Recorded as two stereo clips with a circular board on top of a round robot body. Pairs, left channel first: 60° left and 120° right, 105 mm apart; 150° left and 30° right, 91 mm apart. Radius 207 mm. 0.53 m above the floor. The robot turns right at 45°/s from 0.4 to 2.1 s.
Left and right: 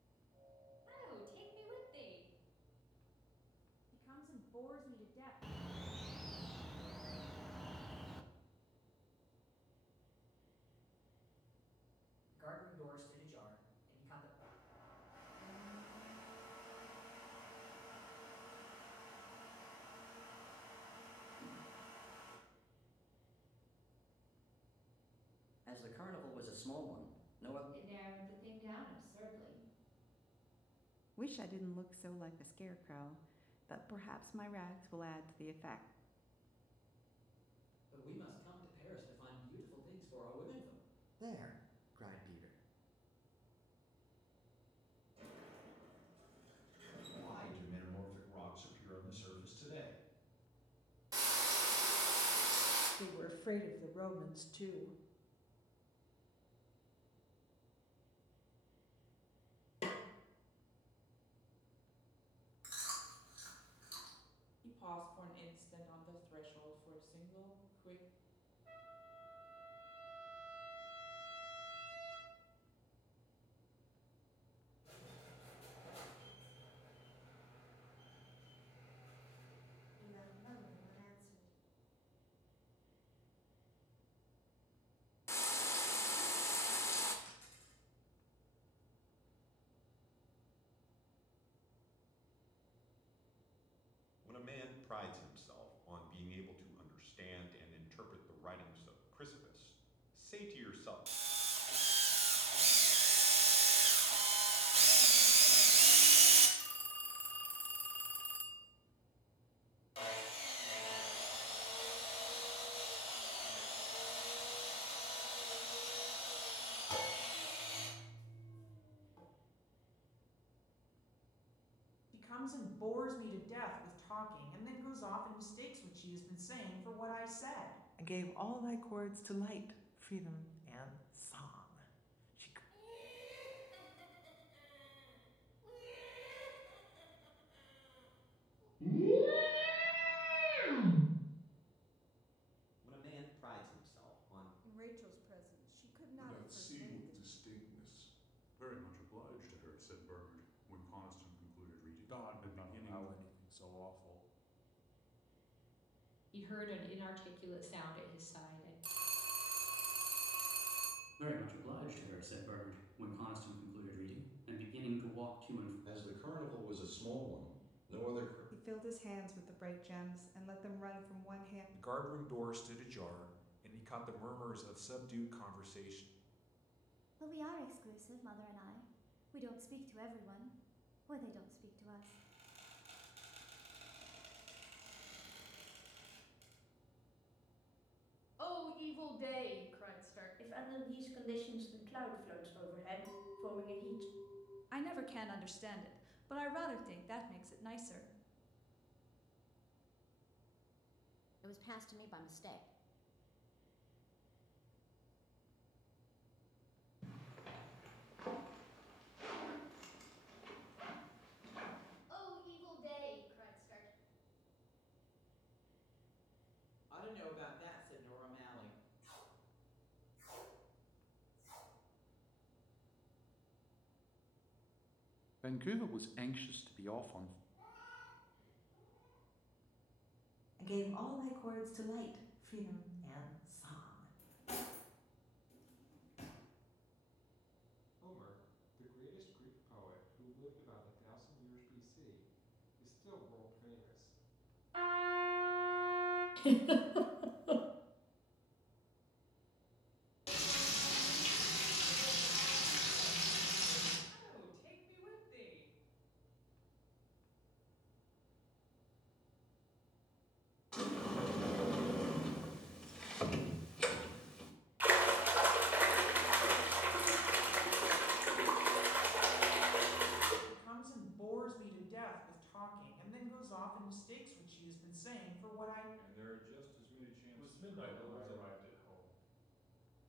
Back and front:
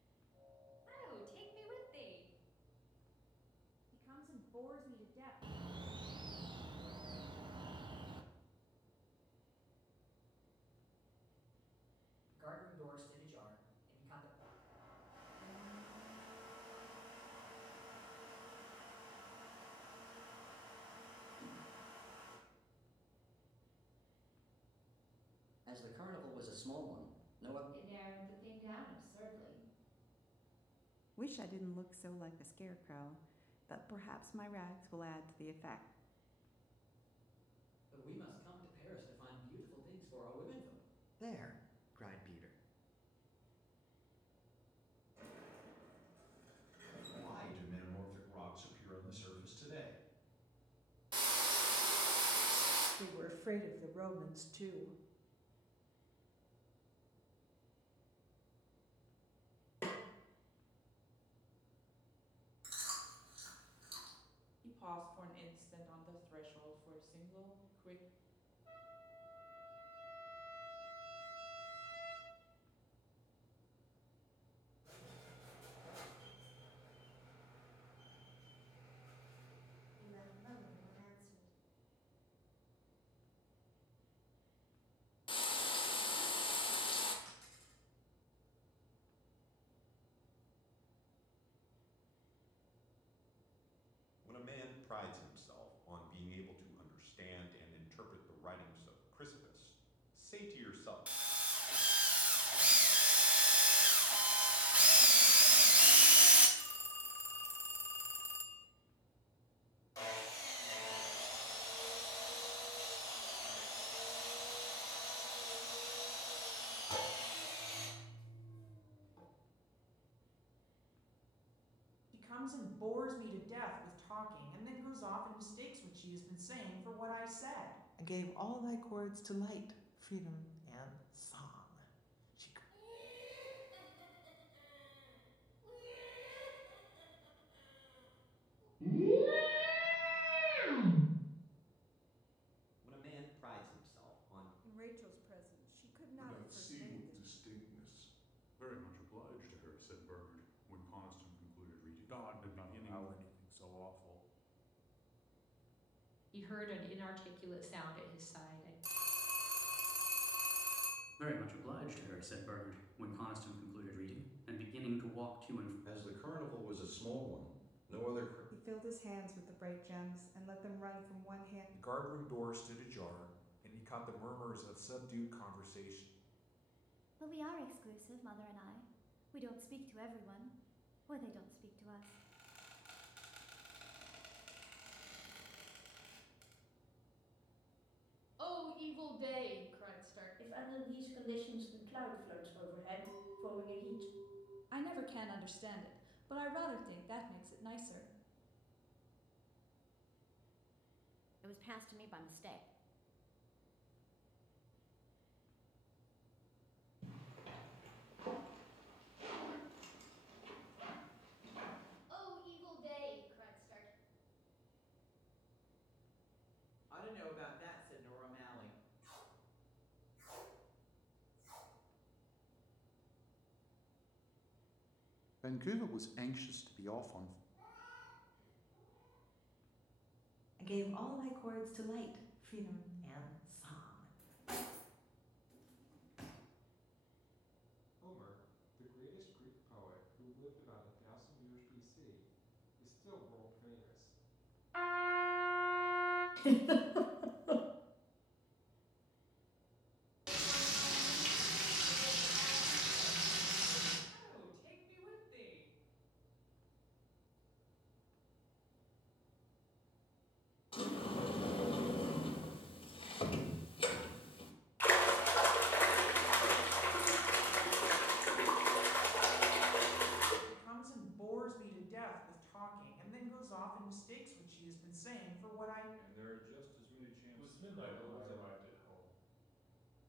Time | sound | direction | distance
0.9 | a woman speaking | 150° right | 1.8 m
3.9 | a woman speaking | 15° left | 0.9 m
5.4 | a bird | 30° right | 0.7 m
12.3 | a man speaking | 5° left | 2.5 m
14.4 | a blender | 5° left | 3 m
21.4 | a whoosh | 55° left | 1.6 m
25.7 | a man speaking | 10° right | 1.3 m
27.7 | a woman speaking | 70° right | 2.5 m
31.2 | a woman speaking | 115° left | 0.6 m
37.9 | a man speaking | 80° left | 2.5 m
41.2 | a man speaking | 135° right | 0.8 m
45.2 | a sliding door | 95° right | 2 m
47.2 | a man speaking | 55° left | 3 m
51.1 | frying | 65° right | 1.5 m
53.0 | a woman speaking | 20° left | 0.9 m
59.8 | a snare drum | 80° left | 0.6 m
62.6 | chewing | 45° right | 2.5 m
64.6 | a woman speaking | 45° left | 1.7 m
68.7 | a trumpet | 40° right | 2 m
74.8 | a squeak | 30° left | 2.5 m
80.0 | a woman speaking | 35° left | 3.5 m
85.3 | frying | 125° left | 0.7 m
87.2 | a dropped coin | 55° left | 3 m
94.2 | a man speaking | 125° left | 1.3 m
101.1 | a drill | 105° right | 0.7 m
106.6 | a phone ringing | 120° left | 0.6 m
110.0 | sawing | 95° left | 0.6 m
116.9 | a bell | 110° left | 1.4 m
122.1 | a woman speaking | 10° left | 1.4 m
128.0 | a woman speaking | 125° left | 0.7 m
132.7 | laughter | 35° right | 1.9 m
138.8 | a scream | 40° left | 2 m
142.8 | a man speaking | 70° left | 1.1 m
144.6 | a woman speaking | 80° right | 1.0 m
146.2 | a man speaking | 40° left | 2 m
148.6 | a man speaking | 95° left | 1.3 m
152.1 | a man speaking | 90° left | 0.8 m
156.3 | a woman speaking | 65° left | 1.3 m
158.8 | a phone ringing | 80° right | 1.1 m
161.2 | a man speaking | 120° right | 1.7 m
165.8 | a man speaking | 95° right | 2 m
168.5 | a woman speaking | 35° right | 0.9 m
171.7 | a man speaking | 150° left | 1.2 m
177.2 | a woman speaking | 85° right | 0.9 m
182.0 | a squeak | 110° right | 1.6 m
188.4 | a woman speaking | 5° right | 1.4 m
190.4 | a woman speaking | 25° right | 2 m
193.1 | a clink | 30° right | 1.5 m
194.7 | a woman speaking | 35° right | 1.0 m
201.4 | a woman speaking | 30° left | 0.7 m
207.0 | a zipper | 30° right | 0.7 m
212.1 | a woman speaking | straight ahead | 2.5 m
216.9 | a woman speaking | 80° left | 1.6 m
219.0 | tape being pulled | 50° left | 2 m
225.4 | a man speaking | 125° left | 0.7 m
227.6 | a cat meowing | 90° left | 2.5 m
230.6 | a woman speaking | 80° left | 1.3 m
234.2 | cutlery clinking | 55° left | 1.0 m
238.0 | a man speaking | 105° left | 1.8 m
244.7 | a trumpet | 105° right | 2.0 m
246.4 | a giggle | 95° left | 0.7 m
250.3 | frying | 50° left | 1.4 m
254.1 | a woman speaking | 5° left | 3 m
260.7 | a sliding door | 140° left | 0.7 m
264.8 | a splash | 175° right | 1.0 m
270.5 | a woman speaking | 95° left | 1.6 m
276.0 | a man speaking | 70° right | 2 m
277.4 | a man speaking | 50° right | 3 m